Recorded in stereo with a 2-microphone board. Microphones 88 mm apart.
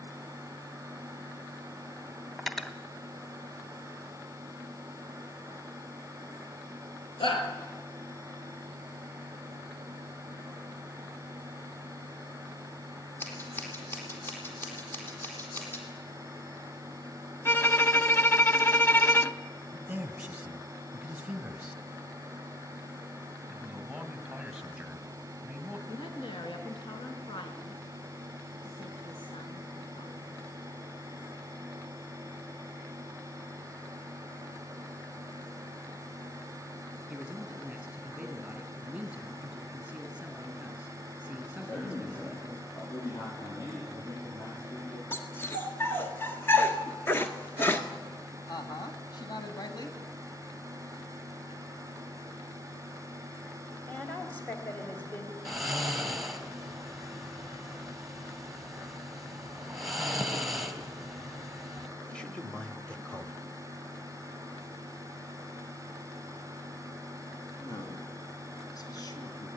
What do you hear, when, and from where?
2.4 s cutlery clinking: centre (ahead or behind), 1.0 m
7.2 s a shout: 80° left, 5 m
13.2 s scissors: 25° left (ahead or behind), 4 m
17.4 s a violin: 25° left (ahead or behind), 0.7 m
19.7 s a man speaking: 15° right (ahead or behind), 2 m
23.5 s a man speaking: 5° right (ahead or behind), 2 m
25.9 s a woman speaking: 65° left (ahead or behind), 4 m
37.1 s a man speaking: 10° right (ahead or behind), 4 m
41.6 s a man speaking: 55° left (ahead or behind), 8 m
45.1 s a dog barking: 25° left (ahead or behind), 1.5 m
48.5 s a woman speaking: 50° left (ahead or behind), 2.5 m
53.9 s a woman speaking: 15° left (ahead or behind), 1.9 m
55.5 s snoring: 5° right (ahead or behind), 2.5 m
62.0 s a man speaking: 10° left (ahead or behind), 1.0 m
67.6 s a woman speaking: 45° left (ahead or behind), 3 m